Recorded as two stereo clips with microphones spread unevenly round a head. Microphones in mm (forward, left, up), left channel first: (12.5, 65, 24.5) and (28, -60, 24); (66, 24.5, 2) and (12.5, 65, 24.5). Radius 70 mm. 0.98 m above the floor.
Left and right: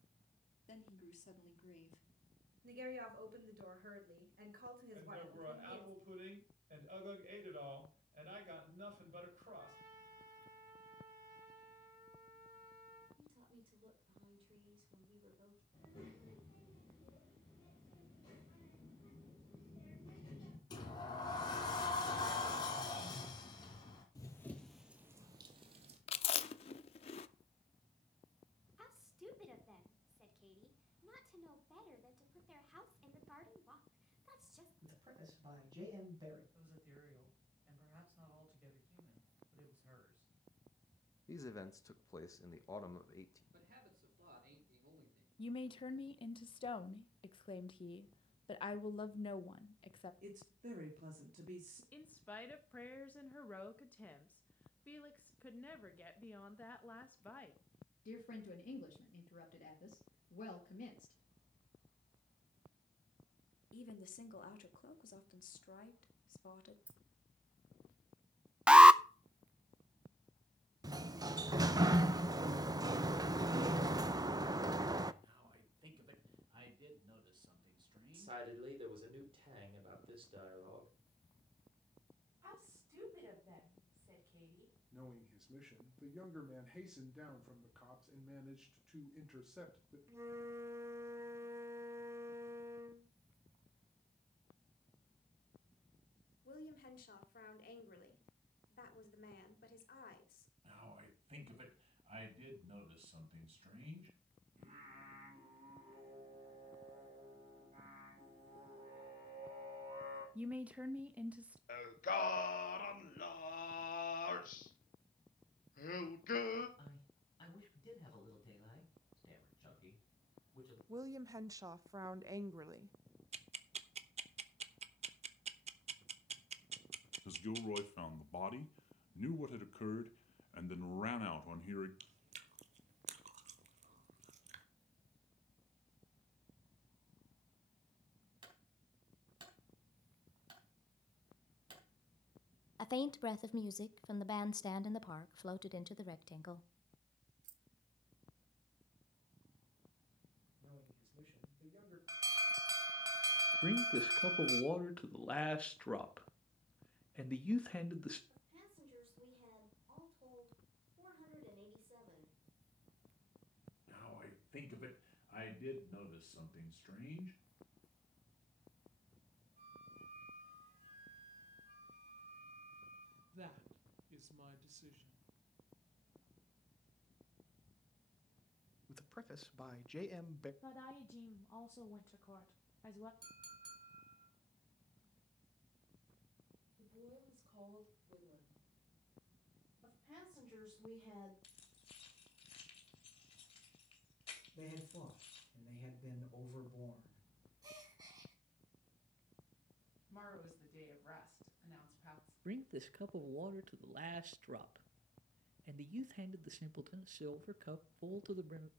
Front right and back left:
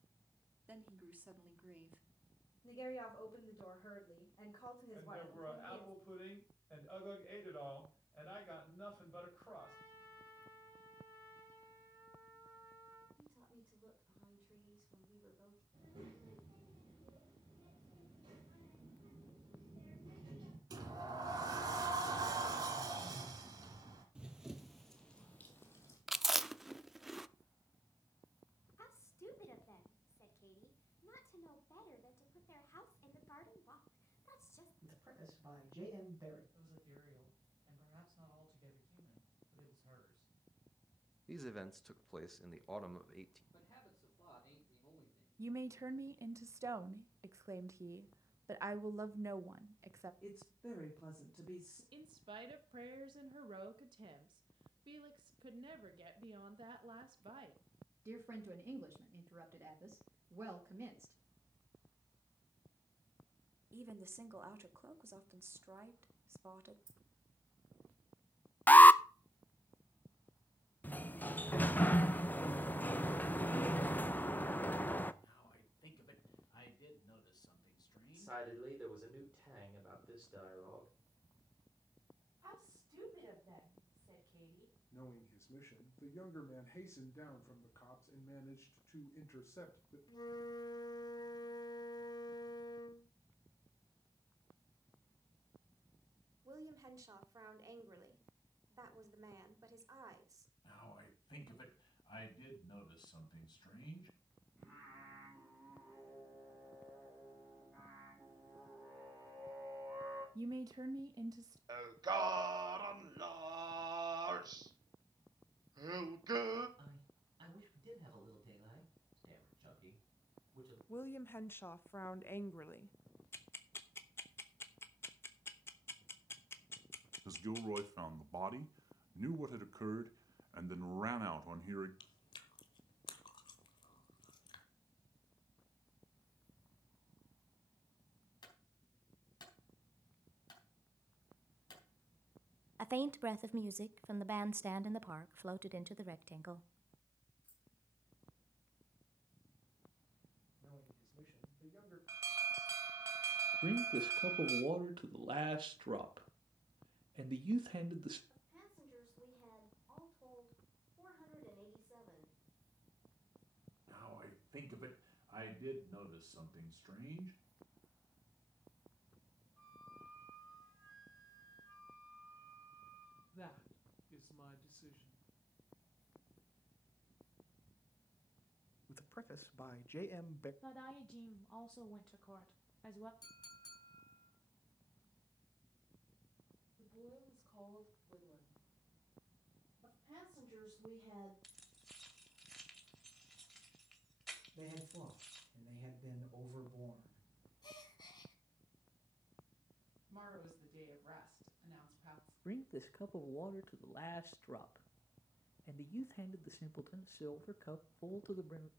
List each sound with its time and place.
0.7 s a woman speaking: 75° left, 2.5 m
2.6 s a woman speaking: 95° right, 4 m
4.9 s a man speaking: 120° right, 5 m
9.6 s a trumpet: 145° right, 7 m
13.2 s a woman speaking: 135° right, 4.5 m
15.7 s a child speaking: 155° left, 5 m
20.7 s a sliding door: 160° left, 2 m
24.1 s running footsteps: 140° left, 1.1 m; by 26.0 s 110° right, 1.4 m
26.1 s chewing: 80° left, 0.6 m
28.8 s a woman speaking: 5° left, 3 m
34.8 s a man speaking: 145° right, 6 m
36.5 s a woman speaking: 160° right, 5.5 m
41.3 s a man speaking: 35° left, 1.1 m
43.5 s a man speaking: 90° right, 4 m
45.4 s a woman speaking: 100° left, 0.9 m
50.2 s a woman speaking: 115° right, 2.0 m
51.9 s a woman speaking: 175° left, 1.0 m
58.0 s a woman speaking: 90° left, 2.0 m
63.7 s a woman speaking: 85° left, 1.8 m
66.9 s keys jangling: 165° right, 0.6 m
68.7 s an alarm: 5° right, 0.6 m
70.8 s a sliding door: 40° right, 0.6 m
75.2 s a man speaking: 30° right, 3.5 m
78.1 s a man speaking: 135° right, 3.5 m
82.4 s a woman speaking: 150° right, 7 m
84.9 s a man speaking: 5° left, 1.9 m
90.1 s a flute: 15° right, 0.7 m
96.5 s a woman speaking: 105° left, 2.5 m
100.6 s a man speaking: 40° right, 5.5 m
104.6 s singing: 130° right, 5 m
110.3 s a woman speaking: 160° right, 1.1 m
111.7 s singing: 120° left, 1.7 m
116.8 s a man speaking: 160° left, 6 m
120.9 s a woman speaking: 25° right, 0.7 m
123.3 s ticking: 65° right, 0.8 m
127.2 s a man speaking: 110° left, 1.1 m
132.0 s chewing: 70° right, 0.9 m
138.4 s a clunk: 30° right, 3.5 m
142.8 s a woman speaking: 80° left, 0.6 m
147.4 s keys jangling: 115° right, 1.0 m
150.6 s a man speaking: 135° right, 4.5 m
152.1 s an alarm: 145° right, 0.7 m
153.6 s a man speaking: straight behind, 1.2 m
158.3 s a woman speaking: 135° right, 3.5 m
163.9 s a man speaking: 130° left, 2 m
169.6 s a flute: 125° right, 3.5 m
173.3 s a woman speaking: 95° right, 1.4 m
178.9 s a man speaking: 10° left, 0.9 m
180.6 s a woman speaking: 30° left, 1.5 m
183.2 s a clink: 30° right, 3.5 m
186.8 s a woman speaking: 135° right, 5.5 m
189.8 s a woman speaking: 165° right, 5 m
191.4 s keys jangling: 50° left, 2.5 m
194.6 s a man speaking: 160° left, 3.5 m
197.6 s a gasp: 20° right, 3 m
200.1 s a woman speaking: 170° left, 5.5 m
202.4 s a man speaking: 85° right, 0.7 m